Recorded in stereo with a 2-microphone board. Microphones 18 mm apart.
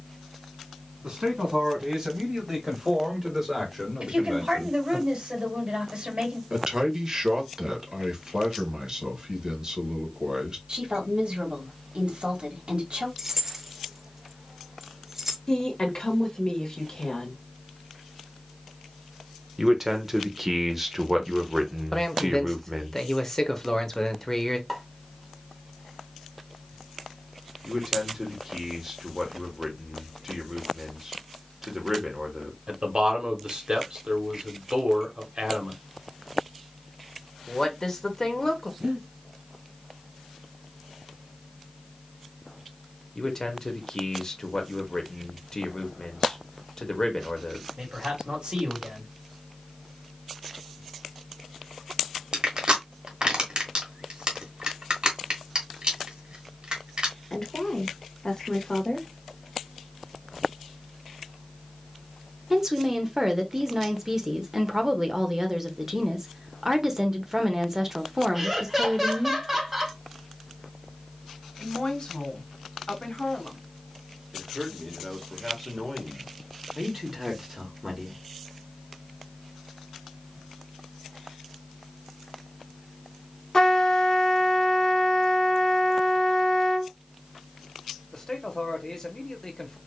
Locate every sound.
1.0 s a man speaking: 40° right (ahead or behind), 2.5 m; by 5.0 s 25° left (ahead or behind), 1.2 m
4.0 s a woman speaking: 50° right (ahead or behind), 3 m
6.5 s a man speaking: 35° right (ahead or behind), 1.2 m
10.7 s a woman speaking: 60° right (ahead or behind), 1.9 m
13.2 s keys jangling: 20° right (ahead or behind), 0.6 m
15.5 s a woman speaking: 40° left (ahead or behind), 1.4 m
19.6 s a man speaking: 15° right (ahead or behind), 0.8 m
21.9 s a man speaking: 20° left (ahead or behind), 0.9 m
24.7 s a pop: centre (ahead or behind), 1.0 m
27.6 s a man speaking: 15° right (ahead or behind), 1.1 m
32.7 s a man speaking: 50° right (ahead or behind), 1.3 m
37.5 s a woman speaking: 25° left (ahead or behind), 1.0 m
38.8 s breathing: 65° right (ahead or behind), 1.5 m
43.1 s a man speaking: 30° left (ahead or behind), 0.9 m
47.8 s a man speaking: 55° right (ahead or behind), 2 m
52.3 s crushing: 55° right (ahead or behind), 1.5 m
57.3 s a woman speaking: 35° left (ahead or behind), 1.3 m
62.5 s a woman speaking: 20° right (ahead or behind), 0.8 m
68.3 s laughter: 10° right (ahead or behind), 1.4 m
71.6 s a woman speaking: 50° left (ahead or behind), 1.7 m
74.3 s a man speaking: 5° left (ahead or behind), 1.3 m
76.8 s a man speaking: 25° right (ahead or behind), 1.4 m
83.5 s a trumpet: 30° left (ahead or behind), 1.0 m
88.1 s a man speaking: 30° left (ahead or behind), 1.2 m